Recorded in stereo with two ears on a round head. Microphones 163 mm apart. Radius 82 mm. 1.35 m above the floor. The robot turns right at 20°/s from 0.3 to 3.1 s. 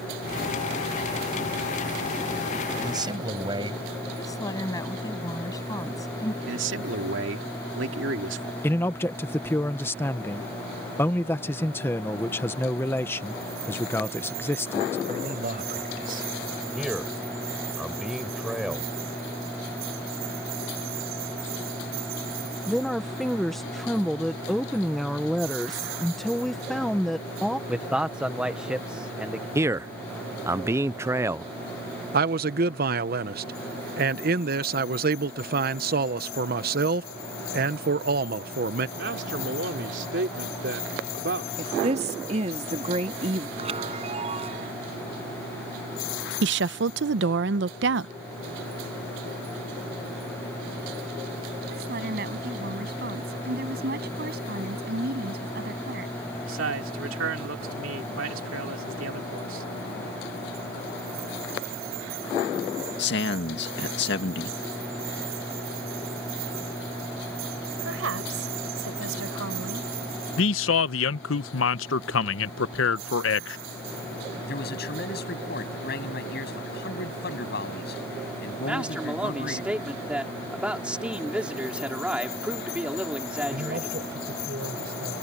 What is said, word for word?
In a similar way, slide in that with your one response. In a similar way, Lake Erie was formed. In an object of the pure understanding, only that is internal which has no relation as regards its existence. Early law practice. Here, I'm being trailed. Then our fingers trembled at opening our letters until we found that all... With thoughts on white ships and the... Here, I'm being trailed. I was a good violinist, and in this I was able to find solace for myself and for Alma for me. Master Maloney's statement that about... If this is the great evil... He shuffled to the door and looked out. Slaughter met with a warm response, and there was much correspondence and meetings with other clerks. Besides, to return looks to me quite as perilous as the other course. Sands at seventy. He saw the uncouth monster coming and prepared for action. There was a tremendous report that rang in my ears like a hundred thunder volleys. Master Maloney's statement that about Steen visitors had arrived proved to be a little exaggerated.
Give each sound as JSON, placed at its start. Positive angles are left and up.
{"t": 2.8, "sound": "a man speaking", "side_deg": -20}
{"t": 4.2, "sound": "a woman speaking", "side_deg": 20}
{"t": 6.4, "sound": "a man speaking", "side_deg": -75}
{"t": 8.6, "sound": "a man speaking", "side_deg": 15}
{"t": 15.1, "sound": "a man speaking", "side_deg": -50}
{"t": 16.8, "sound": "a man speaking", "side_deg": 0}
{"t": 22.7, "sound": "a woman speaking", "side_deg": 0}
{"t": 27.7, "sound": "a man speaking", "side_deg": -5}
{"t": 29.6, "sound": "a man speaking", "side_deg": -15}
{"t": 32.1, "sound": "a man speaking", "side_deg": -55}
{"t": 39.0, "sound": "a man speaking", "side_deg": -70}
{"t": 41.6, "sound": "a woman speaking", "side_deg": -35}
{"t": 43.6, "sound": "a chime", "side_deg": -35}
{"t": 46.4, "sound": "a woman speaking", "side_deg": -70}
{"t": 51.7, "sound": "a woman speaking", "side_deg": -60}
{"t": 56.5, "sound": "a man speaking", "side_deg": -85}
{"t": 63.0, "sound": "a man speaking", "side_deg": 65}
{"t": 67.8, "sound": "a woman speaking", "side_deg": -90}
{"t": 70.4, "sound": "a man speaking", "side_deg": 80}
{"t": 74.4, "sound": "a man speaking", "side_deg": 60}
{"t": 78.7, "sound": "a man speaking", "side_deg": -5}
{"t": 83.5, "sound": "a man speaking", "side_deg": -60}